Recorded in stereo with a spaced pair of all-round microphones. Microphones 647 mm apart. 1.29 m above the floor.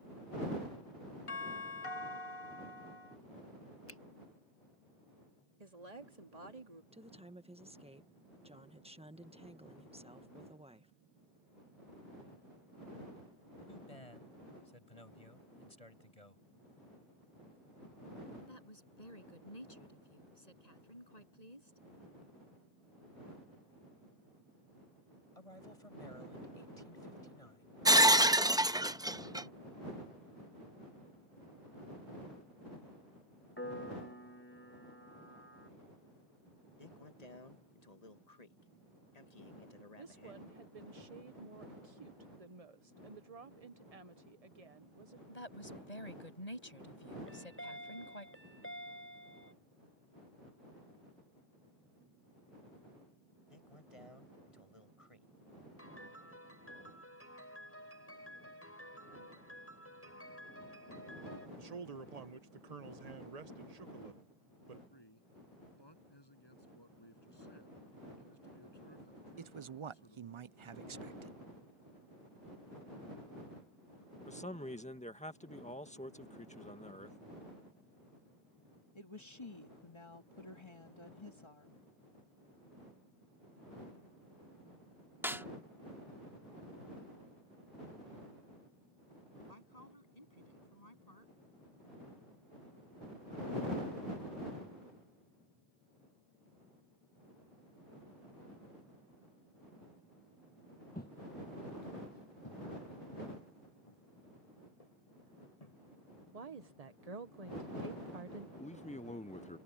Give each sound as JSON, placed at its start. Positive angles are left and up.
{"t": 1.3, "sound": "a doorbell", "side_deg": 55}
{"t": 3.9, "sound": "a finger snap", "side_deg": 20}
{"t": 5.6, "sound": "a woman speaking", "side_deg": -80}
{"t": 6.9, "sound": "a woman speaking", "side_deg": -10}
{"t": 13.7, "sound": "a man speaking", "side_deg": 65}
{"t": 18.4, "sound": "a woman speaking", "side_deg": 85}
{"t": 25.4, "sound": "a woman speaking", "side_deg": 60}
{"t": 27.9, "sound": "breaking glass", "side_deg": -5}
{"t": 33.6, "sound": "a piano", "side_deg": 20}
{"t": 36.8, "sound": "a man speaking", "side_deg": 75}
{"t": 40.0, "sound": "a woman speaking", "side_deg": -65}
{"t": 45.3, "sound": "a woman speaking", "side_deg": 80}
{"t": 47.3, "sound": "a chime", "side_deg": 20}
{"t": 53.5, "sound": "a man speaking", "side_deg": 55}
{"t": 55.8, "sound": "a piano", "side_deg": 20}
{"t": 61.6, "sound": "a man speaking", "side_deg": -70}
{"t": 64.9, "sound": "a man speaking", "side_deg": 40}
{"t": 69.4, "sound": "a man speaking", "side_deg": -50}
{"t": 74.3, "sound": "a man speaking", "side_deg": 10}
{"t": 79.0, "sound": "a woman speaking", "side_deg": 45}
{"t": 85.2, "sound": "a snare drum", "side_deg": -5}
{"t": 89.5, "sound": "a woman speaking", "side_deg": 75}
{"t": 101.0, "sound": "footsteps", "side_deg": 15}
{"t": 106.3, "sound": "a woman speaking", "side_deg": -70}
{"t": 108.6, "sound": "a man speaking", "side_deg": 10}